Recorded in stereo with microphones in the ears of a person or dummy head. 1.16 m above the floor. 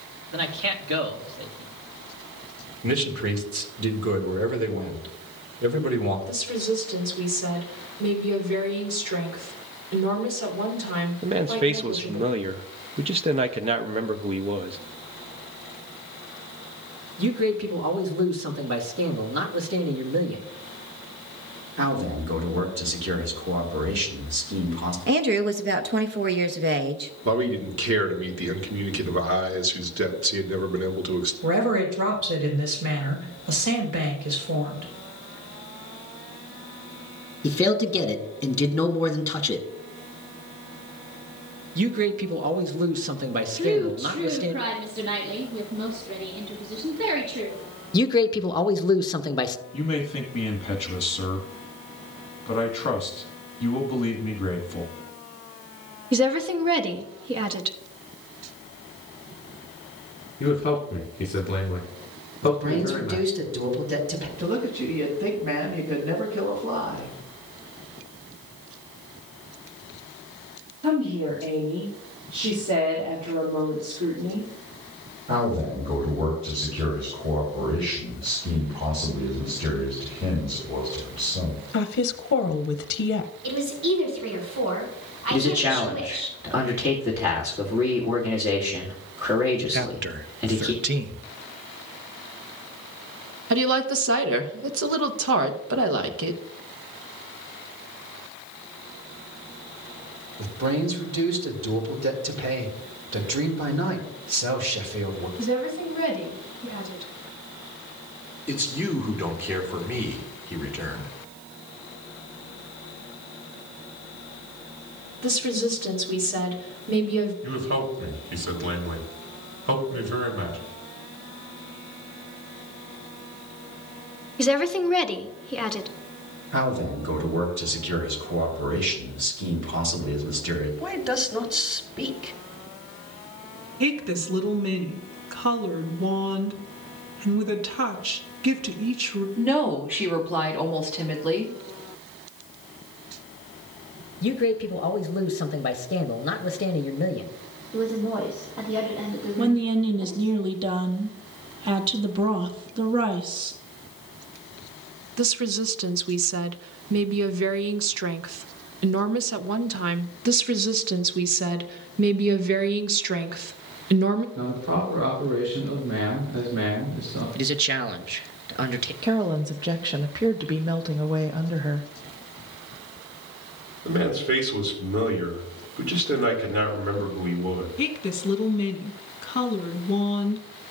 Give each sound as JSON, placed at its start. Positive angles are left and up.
{"t": 0.3, "sound": "a man speaking", "side_deg": -85, "distance_m": 1.9}
{"t": 2.8, "sound": "a man speaking", "side_deg": -75, "distance_m": 1.9}
{"t": 6.3, "sound": "a woman speaking", "side_deg": -60, "distance_m": 3.5}
{"t": 11.2, "sound": "a man speaking", "side_deg": -30, "distance_m": 0.5}
{"t": 17.2, "sound": "a man speaking", "side_deg": -90, "distance_m": 1.7}
{"t": 21.8, "sound": "a man speaking", "side_deg": -60, "distance_m": 2.0}
{"t": 25.1, "sound": "a woman speaking", "side_deg": -50, "distance_m": 0.7}
{"t": 27.2, "sound": "a man speaking", "side_deg": -70, "distance_m": 1.5}
{"t": 31.4, "sound": "a man speaking", "side_deg": -75, "distance_m": 3.5}
{"t": 37.4, "sound": "a man speaking", "side_deg": 20, "distance_m": 1.3}
{"t": 41.8, "sound": "a man speaking", "side_deg": -50, "distance_m": 1.0}
{"t": 43.5, "sound": "a woman speaking", "side_deg": -60, "distance_m": 1.8}
{"t": 47.9, "sound": "a man speaking", "side_deg": 25, "distance_m": 0.6}
{"t": 49.7, "sound": "a man speaking", "side_deg": 35, "distance_m": 1.4}
{"t": 56.1, "sound": "a woman speaking", "side_deg": -30, "distance_m": 0.8}
{"t": 60.4, "sound": "a man speaking", "side_deg": 35, "distance_m": 1.3}
{"t": 62.4, "sound": "a man speaking", "side_deg": -65, "distance_m": 4.0}
{"t": 64.4, "sound": "a man speaking", "side_deg": -45, "distance_m": 5.0}
{"t": 70.8, "sound": "a woman speaking", "side_deg": -45, "distance_m": 2.5}
{"t": 75.3, "sound": "a man speaking", "side_deg": -35, "distance_m": 3.5}
{"t": 81.7, "sound": "a woman speaking", "side_deg": 65, "distance_m": 0.6}
{"t": 83.4, "sound": "a woman speaking", "side_deg": -75, "distance_m": 3.5}
{"t": 85.3, "sound": "a man speaking", "side_deg": -20, "distance_m": 2.0}
{"t": 89.7, "sound": "a man speaking", "side_deg": -50, "distance_m": 0.6}
{"t": 93.5, "sound": "a woman speaking", "side_deg": -80, "distance_m": 1.0}
{"t": 100.4, "sound": "a man speaking", "side_deg": -75, "distance_m": 2.0}
{"t": 105.4, "sound": "a woman speaking", "side_deg": -70, "distance_m": 5.5}
{"t": 108.5, "sound": "a man speaking", "side_deg": -10, "distance_m": 2.0}
{"t": 115.2, "sound": "a woman speaking", "side_deg": -55, "distance_m": 2.5}
{"t": 117.4, "sound": "a man speaking", "side_deg": -75, "distance_m": 3.0}
{"t": 124.4, "sound": "a woman speaking", "side_deg": 5, "distance_m": 0.8}
{"t": 126.5, "sound": "a man speaking", "side_deg": -65, "distance_m": 3.5}
{"t": 130.8, "sound": "a woman speaking", "side_deg": -5, "distance_m": 2.0}
{"t": 133.8, "sound": "a woman speaking", "side_deg": -85, "distance_m": 1.4}
{"t": 139.4, "sound": "a woman speaking", "side_deg": -10, "distance_m": 1.9}
{"t": 144.2, "sound": "a man speaking", "side_deg": 45, "distance_m": 0.8}
{"t": 147.7, "sound": "a woman speaking", "side_deg": -10, "distance_m": 1.5}
{"t": 149.4, "sound": "a woman speaking", "side_deg": -25, "distance_m": 0.8}
{"t": 155.2, "sound": "a woman speaking", "side_deg": -75, "distance_m": 0.6}
{"t": 160.2, "sound": "a woman speaking", "side_deg": -55, "distance_m": 0.9}
{"t": 164.3, "sound": "a man speaking", "side_deg": -80, "distance_m": 3.0}
{"t": 167.3, "sound": "a man speaking", "side_deg": -55, "distance_m": 0.9}
{"t": 169.0, "sound": "a woman speaking", "side_deg": -20, "distance_m": 0.6}
{"t": 173.8, "sound": "a man speaking", "side_deg": -55, "distance_m": 2.5}
{"t": 177.8, "sound": "a woman speaking", "side_deg": 30, "distance_m": 1.0}